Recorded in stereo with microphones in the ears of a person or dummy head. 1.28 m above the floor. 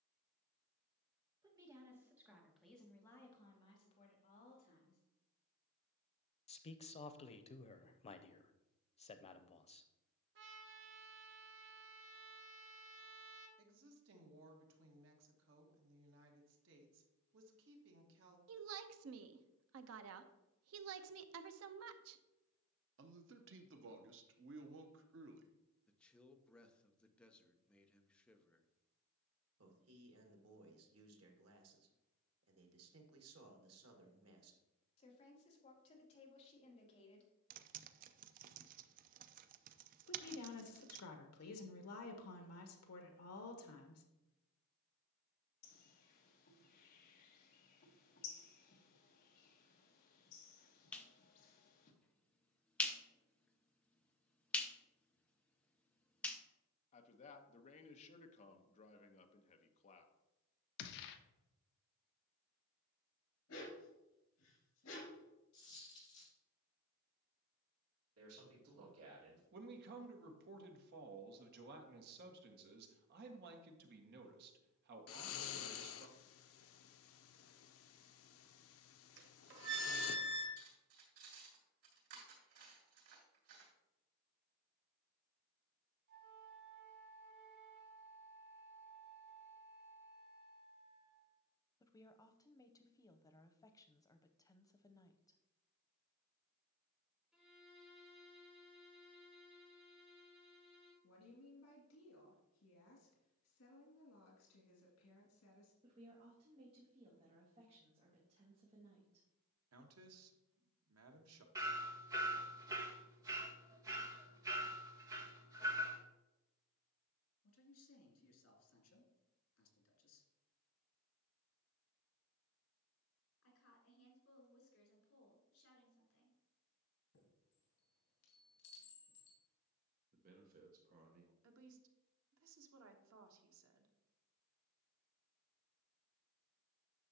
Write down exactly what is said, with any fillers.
Put me down as a subscriber, please, and rely upon my support at all times. "Speak softly to her, my dear," said Madame Voss. Existing war between Mexico and the United States was keeping Cal. He likes me, I got out. He likes me ever so much. On the thirteenth of August, we awoke early. The chill breath of the desert made him shiver. Both he and the boys used their glasses, and they distinctly saw the southern mist. Sir Francis walked to the table she indicated. Put me down as a subscriber, please, and rely upon my support at all times. After that, the rain is sure to come, driving up in heavy cloud. There's something to look at. And when we come to reported falls of gelatinous substances, I'd like it to be noticed how often it is from. But we are often made to feel that our affections are but tents of a night. "What do you mean by deal?" he asked, settling the logs to his apparent satisfaction. But we are often made to feel that our affections are but tents of a night. Countess, Madame Shaw. "What are you saying to yourself, Sancho?" asked the Duchess. I caught a handful of whiskers and pulled, shouting something. The benefits are on me. At least, this is what I thought he said.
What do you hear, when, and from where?
1.4 s a woman speaking: 20° right (ahead or behind), 2.5 m; by 5.0 s 55° left (ahead or behind), 2.5 m
6.5 s a man speaking: 30° left (ahead or behind), 0.6 m
10.3 s a trumpet: 60° right (ahead or behind), 1.2 m
13.6 s a woman speaking: 70° right (ahead or behind), 1.6 m
18.5 s a woman speaking: 75° right (ahead or behind), 0.8 m
23.0 s a man speaking: 65° right (ahead or behind), 0.8 m
25.9 s a man speaking: 10° left (ahead or behind), 0.7 m
29.6 s a man speaking: 80° right, 1.7 m
35.0 s a woman speaking: 35° left (ahead or behind), 2.5 m
37.5 s typing on a keyboard: 45° right (ahead or behind), 0.5 m
40.1 s a woman speaking: 85° left, 1.1 m
45.6 s a bird: 55° left (ahead or behind), 1.2 m
50.9 s a clap: 10° left (ahead or behind), 0.8 m
56.9 s a man speaking: 40° left (ahead or behind), 1.0 m
60.8 s a gunshot: 60° left (ahead or behind), 0.7 m
63.5 s a dog barking: 80° left, 3.5 m
65.5 s a dropped coin: 30° left (ahead or behind), 4.5 m
68.2 s a man speaking: 80° right, 3 m
69.5 s a man speaking: 55° right (ahead or behind), 1.5 m
75.1 s snoring: 70° left (ahead or behind), 0.6 m
79.2 s a flute: 60° right (ahead or behind), 1.3 m
80.6 s cutlery clinking: 80° right, 3 m
86.1 s a flute: 60° right (ahead or behind), 1.0 m
91.8 s a woman speaking: 15° left (ahead or behind), 0.6 m
97.3 s a violin: centre (ahead or behind), 2 m
101.0 s a woman speaking: 85° left, 2.5 m
105.8 s a woman speaking: 35° right (ahead or behind), 1.6 m
109.7 s a man speaking: 85° right, 1.2 m
111.5 s hammering: 15° right (ahead or behind), 1.5 m
117.4 s a man speaking: 80° left, 2.5 m
123.4 s a woman speaking: 80° left, 4.5 m
127.1 s a chime: 70° left (ahead or behind), 3 m
130.1 s a man speaking: 45° right (ahead or behind), 1.0 m
131.4 s a woman speaking: 80° right, 1.0 m